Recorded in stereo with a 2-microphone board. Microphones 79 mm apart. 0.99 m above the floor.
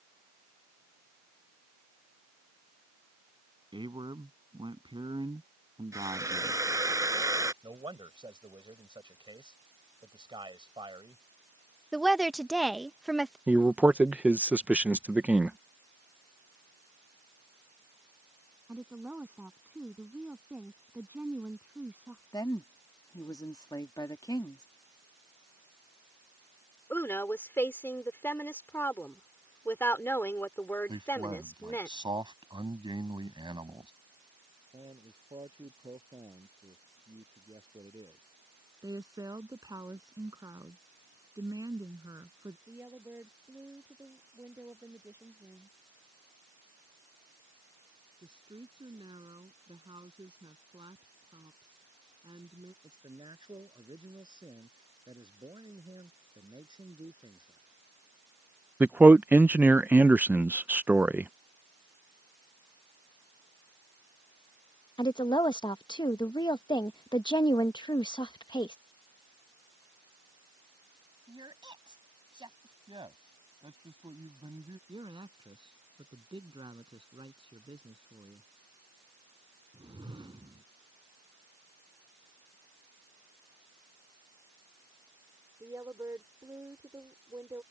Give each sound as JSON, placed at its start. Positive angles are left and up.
{"t": 3.7, "sound": "a man speaking", "side_deg": -85}
{"t": 5.9, "sound": "a drill", "side_deg": -40}
{"t": 7.6, "sound": "a man speaking", "side_deg": -85}
{"t": 11.9, "sound": "a woman speaking", "side_deg": 0}
{"t": 13.5, "sound": "a man speaking", "side_deg": -20}
{"t": 18.7, "sound": "a woman speaking", "side_deg": -20}
{"t": 22.3, "sound": "a woman speaking", "side_deg": 50}
{"t": 26.9, "sound": "a woman speaking", "side_deg": 30}
{"t": 30.9, "sound": "a man speaking", "side_deg": -70}
{"t": 34.7, "sound": "a man speaking", "side_deg": -90}
{"t": 38.8, "sound": "a woman speaking", "side_deg": -50}
{"t": 42.7, "sound": "a woman speaking", "side_deg": -30}
{"t": 48.2, "sound": "a woman speaking", "side_deg": -85}
{"t": 52.8, "sound": "a man speaking", "side_deg": -70}
{"t": 58.8, "sound": "a man speaking", "side_deg": -20}
{"t": 65.0, "sound": "a woman speaking", "side_deg": 65}
{"t": 71.3, "sound": "a woman speaking", "side_deg": -65}
{"t": 72.9, "sound": "a man speaking", "side_deg": -85}
{"t": 74.9, "sound": "a man speaking", "side_deg": -85}
{"t": 79.7, "sound": "a whoosh", "side_deg": -80}
{"t": 85.6, "sound": "a woman speaking", "side_deg": -40}